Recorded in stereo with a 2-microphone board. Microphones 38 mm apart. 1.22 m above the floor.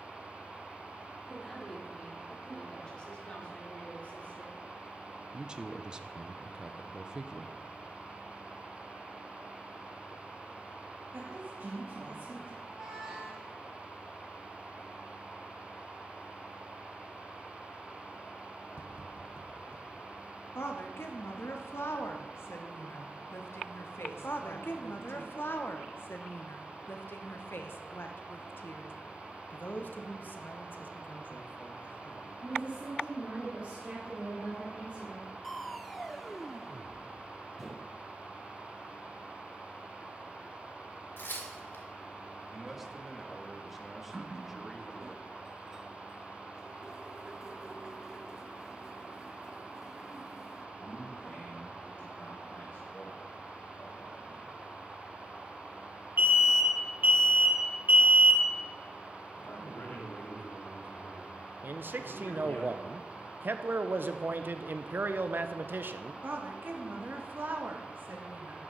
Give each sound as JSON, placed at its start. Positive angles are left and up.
{"t": 1.3, "sound": "a woman speaking", "side_deg": 5, "distance_m": 3.5}
{"t": 5.3, "sound": "a man speaking", "side_deg": -20, "distance_m": 0.7}
{"t": 11.1, "sound": "a woman speaking", "side_deg": -65, "distance_m": 3.0}
{"t": 12.6, "sound": "a squeak", "side_deg": -15, "distance_m": 3.0}
{"t": 18.8, "sound": "tapping", "side_deg": -65, "distance_m": 1.2}
{"t": 20.6, "sound": "a woman speaking", "side_deg": 85, "distance_m": 1.5}
{"t": 24.2, "sound": "a woman speaking", "side_deg": 65, "distance_m": 1.1}
{"t": 29.5, "sound": "a man speaking", "side_deg": 55, "distance_m": 1.1}
{"t": 32.4, "sound": "a woman speaking", "side_deg": -35, "distance_m": 3.0}
{"t": 35.4, "sound": "crushing", "side_deg": 5, "distance_m": 0.5}
{"t": 41.2, "sound": "tearing paper", "side_deg": 60, "distance_m": 2.0}
{"t": 42.5, "sound": "a man speaking", "side_deg": -5, "distance_m": 1.5}
{"t": 44.1, "sound": "a running tap", "side_deg": -15, "distance_m": 0.8}
{"t": 50.8, "sound": "a man speaking", "side_deg": 80, "distance_m": 3.5}
{"t": 56.2, "sound": "an alarm", "side_deg": -50, "distance_m": 1.3}
{"t": 59.4, "sound": "a man speaking", "side_deg": 60, "distance_m": 3.0}
{"t": 61.6, "sound": "a man speaking", "side_deg": -55, "distance_m": 0.7}
{"t": 66.2, "sound": "a woman speaking", "side_deg": -55, "distance_m": 1.8}